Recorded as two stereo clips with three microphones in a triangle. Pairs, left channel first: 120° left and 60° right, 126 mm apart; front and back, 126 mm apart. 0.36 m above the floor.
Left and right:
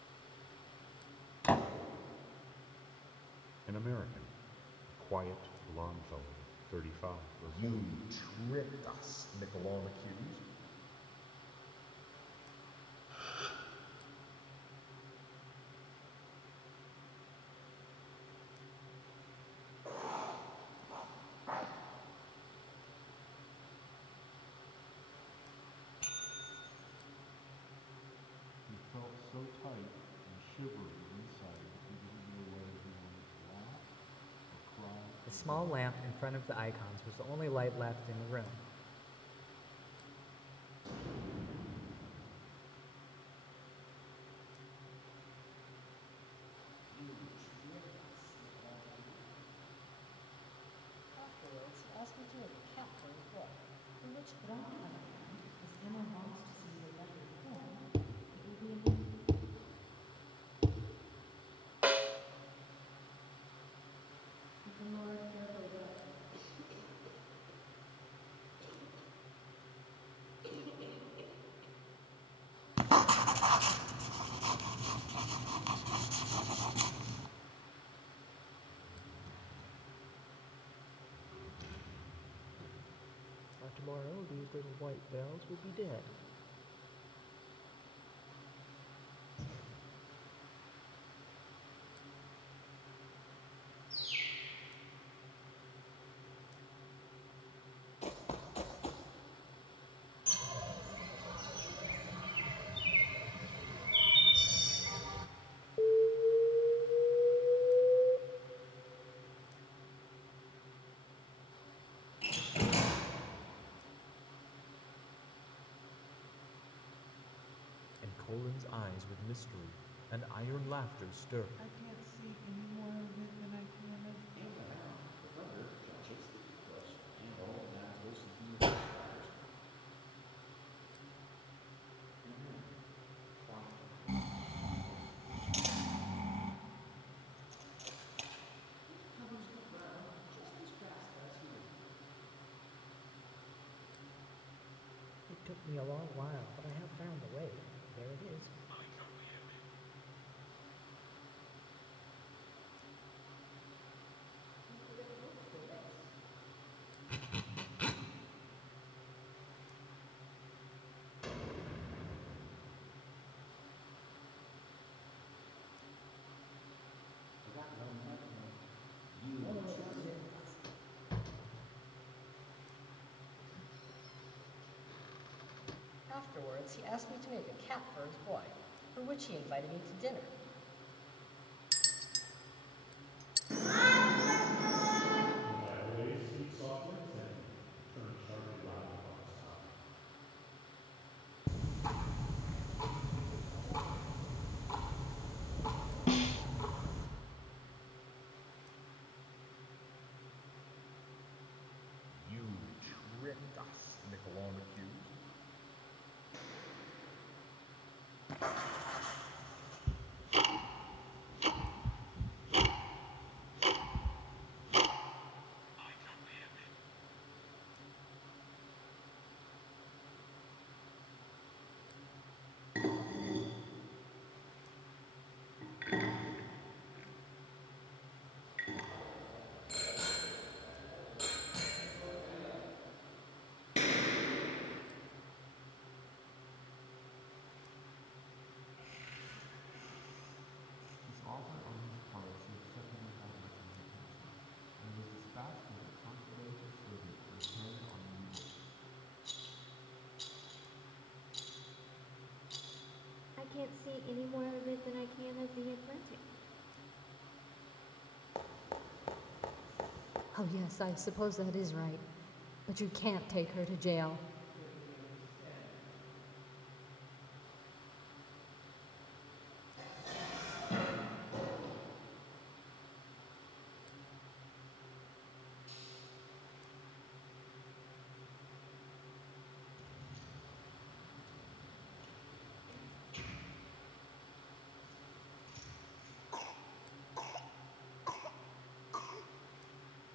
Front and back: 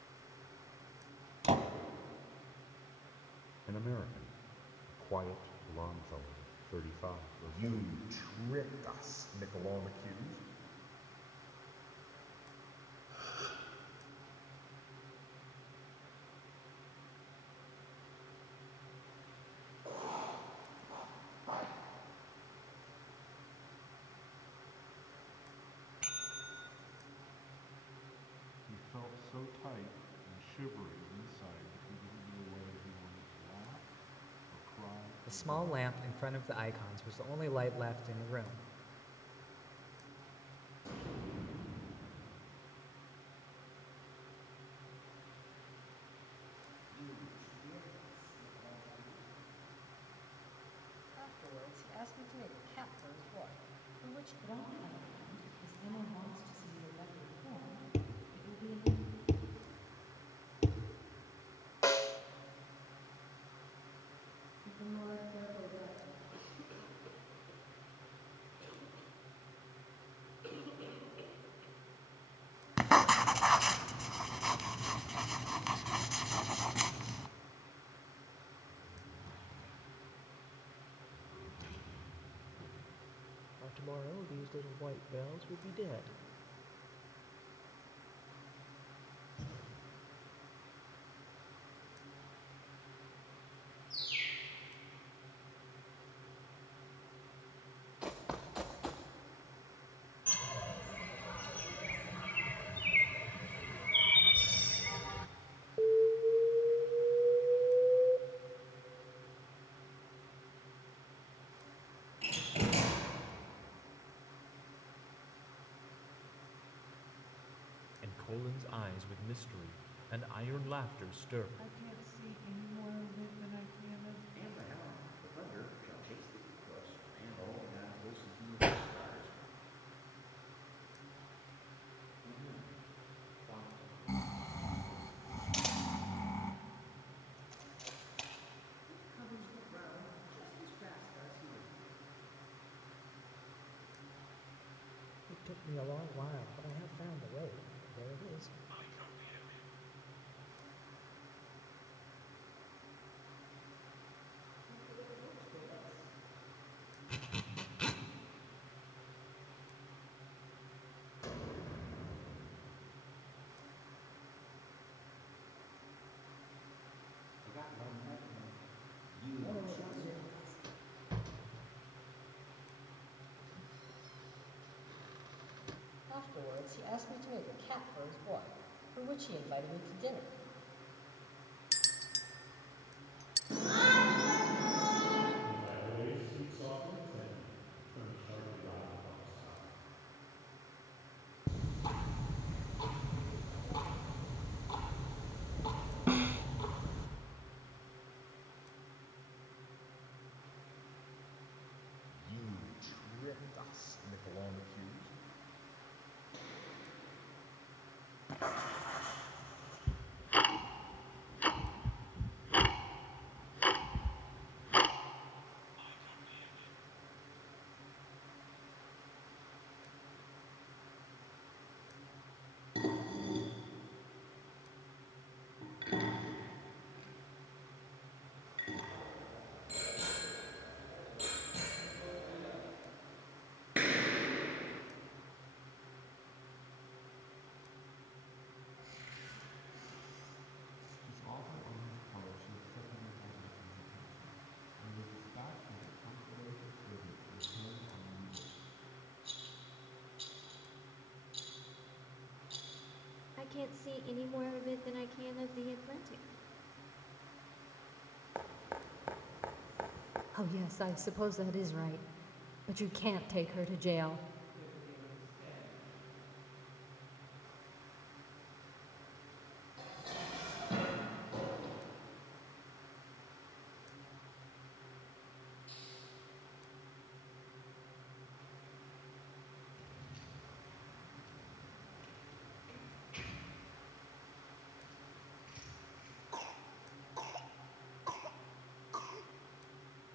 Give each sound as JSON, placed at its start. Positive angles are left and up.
{"t": 1.4, "sound": "a door slam", "azimuth_deg": -165, "distance_m": 1.5}
{"t": 3.7, "sound": "a man speaking", "azimuth_deg": 10, "distance_m": 0.9}
{"t": 7.4, "sound": "a man speaking", "azimuth_deg": 135, "distance_m": 1.6}
{"t": 13.1, "sound": "a gasp", "azimuth_deg": -135, "distance_m": 1.9}
{"t": 19.9, "sound": "writing", "azimuth_deg": -135, "distance_m": 4.0}
{"t": 26.0, "sound": "a bell", "azimuth_deg": 100, "distance_m": 2.0}
{"t": 28.7, "sound": "a man speaking", "azimuth_deg": 95, "distance_m": 2.0}
{"t": 35.3, "sound": "a man speaking", "azimuth_deg": 85, "distance_m": 0.8}
{"t": 40.9, "sound": "an explosion", "azimuth_deg": -115, "distance_m": 9.5}
{"t": 46.8, "sound": "a man speaking", "azimuth_deg": 105, "distance_m": 8.0}
{"t": 51.2, "sound": "a man speaking", "azimuth_deg": 100, "distance_m": 1.5}
{"t": 54.4, "sound": "a woman speaking", "azimuth_deg": 75, "distance_m": 9.0}
{"t": 57.9, "sound": "a thud", "azimuth_deg": -15, "distance_m": 1.1}
{"t": 61.8, "sound": "a snare drum", "azimuth_deg": 0, "distance_m": 0.6}
{"t": 64.7, "sound": "a woman speaking", "azimuth_deg": -125, "distance_m": 4.5}
{"t": 66.3, "sound": "a cough", "azimuth_deg": -105, "distance_m": 4.5}
{"t": 72.8, "sound": "writing", "azimuth_deg": -90, "distance_m": 0.8}
{"t": 78.7, "sound": "a drawer", "azimuth_deg": -115, "distance_m": 7.5}
{"t": 83.6, "sound": "a woman speaking", "azimuth_deg": 70, "distance_m": 0.9}
{"t": 89.4, "sound": "breathing", "azimuth_deg": 55, "distance_m": 7.0}
{"t": 93.9, "sound": "a bird", "azimuth_deg": -80, "distance_m": 6.5}
{"t": 98.0, "sound": "running footsteps", "azimuth_deg": 100, "distance_m": 2.5}
{"t": 100.3, "sound": "a bird", "azimuth_deg": -65, "distance_m": 0.9}
{"t": 105.8, "sound": "an alarm", "azimuth_deg": 120, "distance_m": 1.3}
{"t": 112.2, "sound": "a door slam", "azimuth_deg": 150, "distance_m": 4.0}
{"t": 118.0, "sound": "a man speaking", "azimuth_deg": 110, "distance_m": 0.9}
{"t": 121.6, "sound": "a woman speaking", "azimuth_deg": -120, "distance_m": 2.0}
{"t": 124.3, "sound": "a man speaking", "azimuth_deg": -105, "distance_m": 6.0}
{"t": 128.6, "sound": "a whoosh", "azimuth_deg": -100, "distance_m": 1.2}
{"t": 132.2, "sound": "a man speaking", "azimuth_deg": -125, "distance_m": 7.5}
{"t": 134.1, "sound": "snoring", "azimuth_deg": -60, "distance_m": 1.8}
{"t": 135.5, "sound": "a camera shutter", "azimuth_deg": -85, "distance_m": 4.0}
{"t": 138.9, "sound": "a man speaking", "azimuth_deg": -105, "distance_m": 6.0}
{"t": 145.3, "sound": "a man speaking", "azimuth_deg": -5, "distance_m": 1.3}
{"t": 148.7, "sound": "whispering", "azimuth_deg": 145, "distance_m": 1.2}
{"t": 154.7, "sound": "a woman speaking", "azimuth_deg": -165, "distance_m": 6.5}
{"t": 157.1, "sound": "a zipper", "azimuth_deg": 70, "distance_m": 1.2}
{"t": 161.2, "sound": "an explosion", "azimuth_deg": 35, "distance_m": 1.7}
{"t": 167.4, "sound": "a man speaking", "azimuth_deg": -105, "distance_m": 6.0}
{"t": 169.1, "sound": "a man speaking", "azimuth_deg": 150, "distance_m": 5.5}
{"t": 170.6, "sound": "a rattle", "azimuth_deg": 150, "distance_m": 0.5}
{"t": 176.1, "sound": "a man speaking", "azimuth_deg": -155, "distance_m": 2.0}
{"t": 181.7, "sound": "a bell", "azimuth_deg": -25, "distance_m": 0.7}
{"t": 183.5, "sound": "a shout", "azimuth_deg": -130, "distance_m": 6.0}
{"t": 185.4, "sound": "a man speaking", "azimuth_deg": -145, "distance_m": 9.0}
{"t": 191.5, "sound": "ticking", "azimuth_deg": 55, "distance_m": 4.0}
{"t": 196.1, "sound": "a snare drum", "azimuth_deg": 110, "distance_m": 0.7}
{"t": 202.1, "sound": "a man speaking", "azimuth_deg": 5, "distance_m": 2.0}
{"t": 206.3, "sound": "an explosion", "azimuth_deg": 55, "distance_m": 4.0}
{"t": 208.3, "sound": "writing", "azimuth_deg": 80, "distance_m": 6.5}
{"t": 209.9, "sound": "ticking", "azimuth_deg": -75, "distance_m": 0.8}
{"t": 215.8, "sound": "whispering", "azimuth_deg": -145, "distance_m": 2.0}
{"t": 222.8, "sound": "dishes clattering", "azimuth_deg": -135, "distance_m": 3.5}
{"t": 228.9, "sound": "a bicycle bell", "azimuth_deg": -155, "distance_m": 8.0}
{"t": 233.8, "sound": "an explosion", "azimuth_deg": 105, "distance_m": 3.0}
{"t": 238.8, "sound": "a cupboard door", "azimuth_deg": 120, "distance_m": 4.5}
{"t": 241.1, "sound": "a man speaking", "azimuth_deg": 5, "distance_m": 3.5}
{"t": 247.4, "sound": "a rattle", "azimuth_deg": -150, "distance_m": 3.5}
{"t": 253.4, "sound": "a woman speaking", "azimuth_deg": -85, "distance_m": 1.1}
{"t": 258.4, "sound": "dripping", "azimuth_deg": 110, "distance_m": 1.1}
{"t": 260.3, "sound": "a woman speaking", "azimuth_deg": 140, "distance_m": 0.9}
{"t": 264.6, "sound": "a woman speaking", "azimuth_deg": 170, "distance_m": 9.0}
{"t": 269.8, "sound": "dishes clattering", "azimuth_deg": 135, "distance_m": 9.5}
{"t": 275.7, "sound": "a hiss", "azimuth_deg": -75, "distance_m": 3.5}
{"t": 279.8, "sound": "keys jangling", "azimuth_deg": -100, "distance_m": 6.5}
{"t": 286.3, "sound": "a cough", "azimuth_deg": 155, "distance_m": 1.3}